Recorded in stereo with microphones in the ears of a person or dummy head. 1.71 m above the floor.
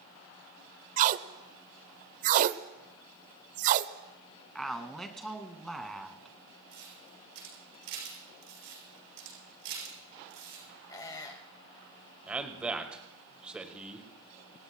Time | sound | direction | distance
1.0 | tape being pulled | 45° right (ahead or behind) | 0.6 m
4.5 | a man speaking | centre (ahead or behind) | 1.9 m
6.7 | a camera shutter | 60° right (ahead or behind) | 6.5 m
10.9 | a squeak | 20° left (ahead or behind) | 1.6 m
12.3 | a man speaking | 5° right (ahead or behind) | 1.6 m